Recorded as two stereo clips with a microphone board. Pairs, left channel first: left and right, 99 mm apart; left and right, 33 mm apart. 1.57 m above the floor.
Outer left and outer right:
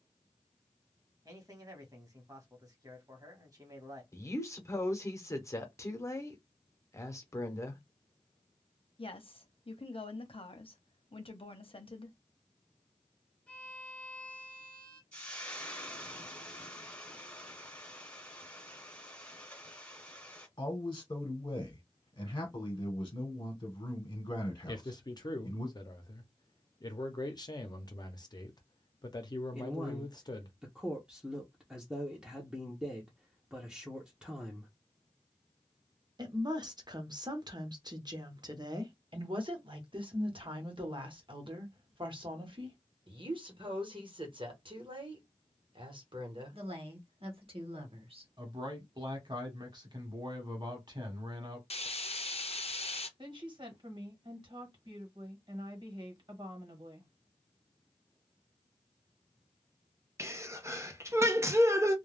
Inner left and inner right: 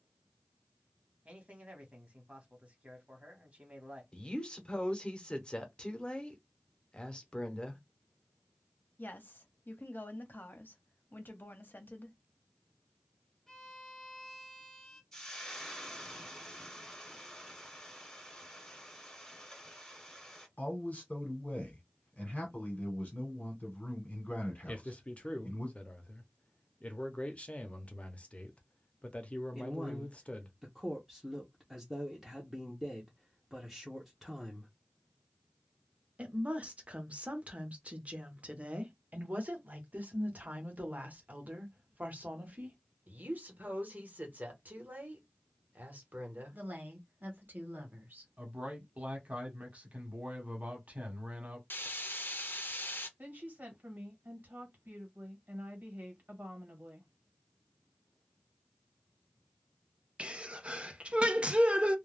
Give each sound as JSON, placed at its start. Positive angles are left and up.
{"t": 1.2, "sound": "a man speaking", "side_deg": -35, "distance_m": 1.2}
{"t": 4.1, "sound": "a woman speaking", "side_deg": 30, "distance_m": 0.8}
{"t": 9.0, "sound": "a woman speaking", "side_deg": 60, "distance_m": 0.7}
{"t": 13.5, "sound": "a violin", "side_deg": 15, "distance_m": 0.8}
{"t": 15.1, "sound": "frying", "side_deg": 10, "distance_m": 1.5}
{"t": 20.6, "sound": "a man speaking", "side_deg": 40, "distance_m": 1.0}
{"t": 24.7, "sound": "a man speaking", "side_deg": 40, "distance_m": 0.7}
{"t": 29.5, "sound": "a man speaking", "side_deg": -10, "distance_m": 0.7}
{"t": 36.2, "sound": "a woman speaking", "side_deg": -40, "distance_m": 0.9}
{"t": 39.1, "sound": "a woman speaking", "side_deg": -55, "distance_m": 1.0}
{"t": 43.1, "sound": "a woman speaking", "side_deg": -50, "distance_m": 1.1}
{"t": 46.5, "sound": "a woman speaking", "side_deg": -65, "distance_m": 1.2}
{"t": 48.4, "sound": "a man speaking", "side_deg": -45, "distance_m": 1.2}
{"t": 51.7, "sound": "frying", "side_deg": 75, "distance_m": 0.5}
{"t": 53.2, "sound": "a woman speaking", "side_deg": -50, "distance_m": 1.4}
{"t": 60.2, "sound": "a sneeze", "side_deg": -25, "distance_m": 0.6}